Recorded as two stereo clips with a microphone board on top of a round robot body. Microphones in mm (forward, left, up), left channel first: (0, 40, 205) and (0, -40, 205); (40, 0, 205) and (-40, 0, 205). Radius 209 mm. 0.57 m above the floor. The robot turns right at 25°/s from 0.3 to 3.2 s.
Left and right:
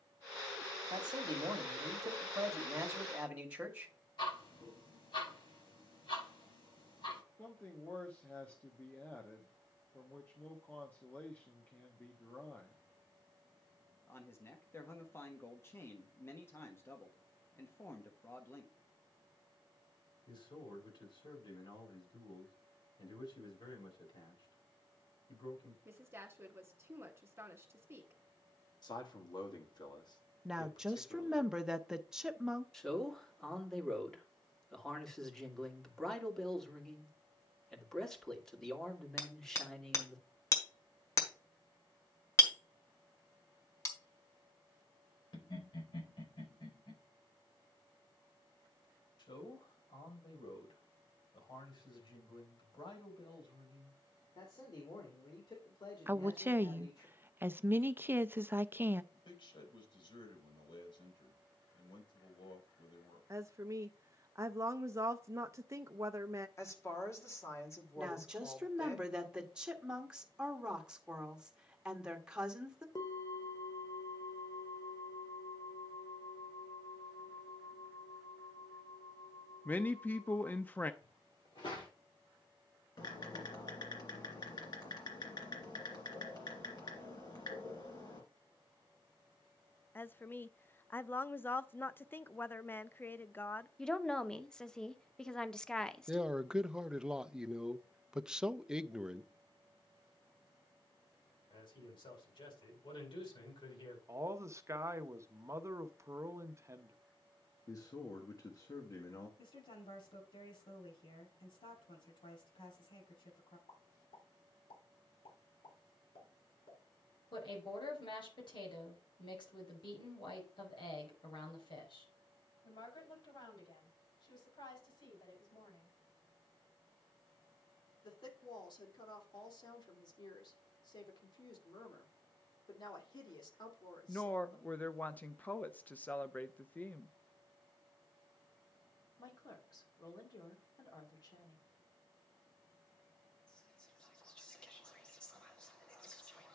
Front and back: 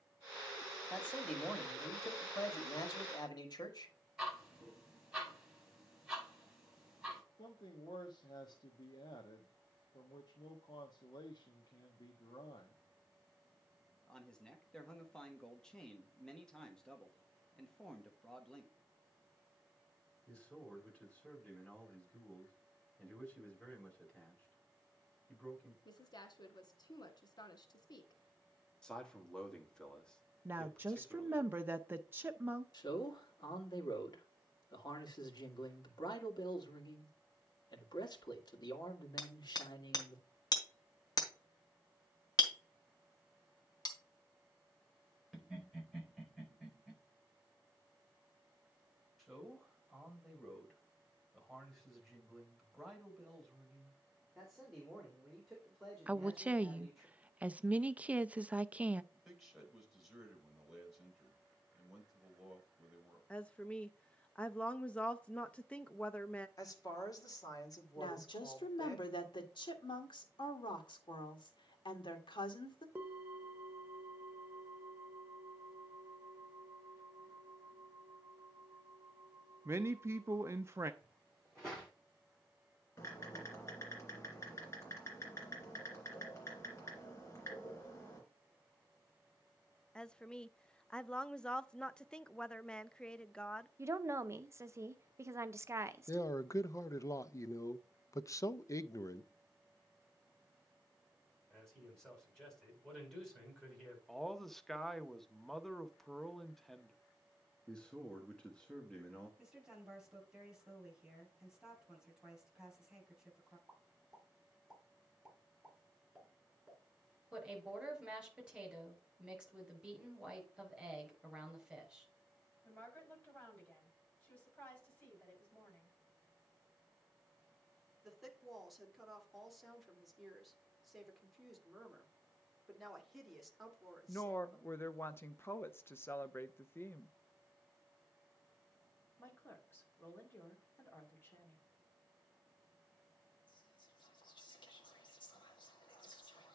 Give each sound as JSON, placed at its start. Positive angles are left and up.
{"t": 0.9, "sound": "a man speaking", "azimuth_deg": -80, "distance_m": 2.0}
{"t": 4.2, "sound": "ticking", "azimuth_deg": 95, "distance_m": 3.5}
{"t": 7.4, "sound": "a man speaking", "azimuth_deg": 25, "distance_m": 1.3}
{"t": 14.1, "sound": "a man speaking", "azimuth_deg": 75, "distance_m": 1.4}
{"t": 20.3, "sound": "a man speaking", "azimuth_deg": 75, "distance_m": 5.5}
{"t": 25.9, "sound": "a woman speaking", "azimuth_deg": -30, "distance_m": 1.9}
{"t": 28.8, "sound": "a man speaking", "azimuth_deg": 80, "distance_m": 1.8}
{"t": 30.4, "sound": "a woman speaking", "azimuth_deg": -160, "distance_m": 0.8}
{"t": 32.7, "sound": "a man speaking", "azimuth_deg": 10, "distance_m": 2.0}
{"t": 39.2, "sound": "hammering", "azimuth_deg": 40, "distance_m": 1.5}
{"t": 45.3, "sound": "laughter", "azimuth_deg": 90, "distance_m": 4.0}
{"t": 49.2, "sound": "a man speaking", "azimuth_deg": 90, "distance_m": 4.5}
{"t": 54.4, "sound": "a man speaking", "azimuth_deg": 90, "distance_m": 2.5}
{"t": 56.1, "sound": "a woman speaking", "azimuth_deg": -125, "distance_m": 0.6}
{"t": 59.1, "sound": "a man speaking", "azimuth_deg": 90, "distance_m": 3.5}
{"t": 63.3, "sound": "a woman speaking", "azimuth_deg": -65, "distance_m": 0.7}
{"t": 66.6, "sound": "a woman speaking", "azimuth_deg": 40, "distance_m": 2.5}
{"t": 68.0, "sound": "a woman speaking", "azimuth_deg": -10, "distance_m": 1.8}
{"t": 73.0, "sound": "a bell", "azimuth_deg": 115, "distance_m": 1.5}
{"t": 79.7, "sound": "a man speaking", "azimuth_deg": 145, "distance_m": 0.7}
{"t": 81.0, "sound": "footsteps", "azimuth_deg": 80, "distance_m": 3.5}
{"t": 83.0, "sound": "typing on a keyboard", "azimuth_deg": 55, "distance_m": 2.5}
{"t": 90.0, "sound": "a woman speaking", "azimuth_deg": 65, "distance_m": 0.6}
{"t": 93.8, "sound": "a woman speaking", "azimuth_deg": 165, "distance_m": 0.9}
{"t": 96.1, "sound": "a man speaking", "azimuth_deg": -15, "distance_m": 0.7}
{"t": 101.5, "sound": "a man speaking", "azimuth_deg": 85, "distance_m": 4.5}
{"t": 104.1, "sound": "a man speaking", "azimuth_deg": -85, "distance_m": 1.0}
{"t": 107.7, "sound": "a man speaking", "azimuth_deg": 75, "distance_m": 1.7}
{"t": 109.4, "sound": "a woman speaking", "azimuth_deg": 95, "distance_m": 6.0}
{"t": 113.7, "sound": "a pop", "azimuth_deg": 95, "distance_m": 1.9}
{"t": 117.3, "sound": "a woman speaking", "azimuth_deg": 100, "distance_m": 5.0}
{"t": 122.6, "sound": "a woman speaking", "azimuth_deg": 70, "distance_m": 5.5}
{"t": 128.0, "sound": "a woman speaking", "azimuth_deg": 90, "distance_m": 2.5}
{"t": 134.1, "sound": "a woman speaking", "azimuth_deg": 35, "distance_m": 0.8}
{"t": 139.2, "sound": "a woman speaking", "azimuth_deg": 60, "distance_m": 2.5}
{"t": 143.5, "sound": "whispering", "azimuth_deg": 15, "distance_m": 1.5}